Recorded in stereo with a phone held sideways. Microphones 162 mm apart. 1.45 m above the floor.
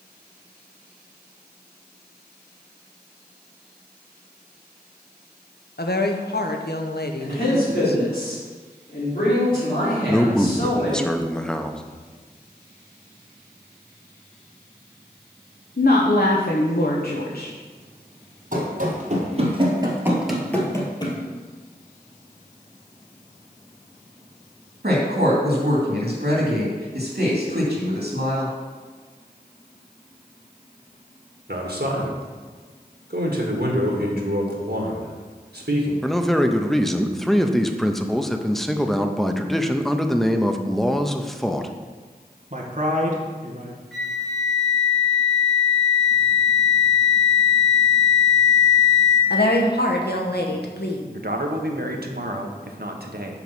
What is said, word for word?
A very hard young lady. And his business in bringing to my hand no movement so many. Concerned in the house. Not laughing, Lord George. Frank Court was working at his Renegade, his face twitching with a smile. Not a sign. Going to the window, he drew up the line. Speaking. For no very good reason, three of these principles have been singled out by tradition under the name of laws of thought. My pride in my... A very hard young lady to plead. Your daughter will be married tomorrow, if not today.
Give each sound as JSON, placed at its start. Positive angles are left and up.
{"t": 5.8, "sound": "a woman speaking", "side_deg": 80, "distance_m": 0.8}
{"t": 7.2, "sound": "a man speaking", "side_deg": 60, "distance_m": 2.5}
{"t": 10.1, "sound": "a man speaking", "side_deg": 5, "distance_m": 0.6}
{"t": 15.8, "sound": "a woman speaking", "side_deg": 70, "distance_m": 0.8}
{"t": 18.5, "sound": "running footsteps", "side_deg": -60, "distance_m": 2.5}
{"t": 24.8, "sound": "a woman speaking", "side_deg": -85, "distance_m": 2.5}
{"t": 31.5, "sound": "a man speaking", "side_deg": -80, "distance_m": 1.6}
{"t": 36.0, "sound": "a man speaking", "side_deg": 0, "distance_m": 0.5}
{"t": 42.5, "sound": "a man speaking", "side_deg": -50, "distance_m": 1.6}
{"t": 43.9, "sound": "a flute", "side_deg": 0, "distance_m": 1.9}
{"t": 49.3, "sound": "a woman speaking", "side_deg": 85, "distance_m": 1.1}
{"t": 51.1, "sound": "a man speaking", "side_deg": -75, "distance_m": 0.9}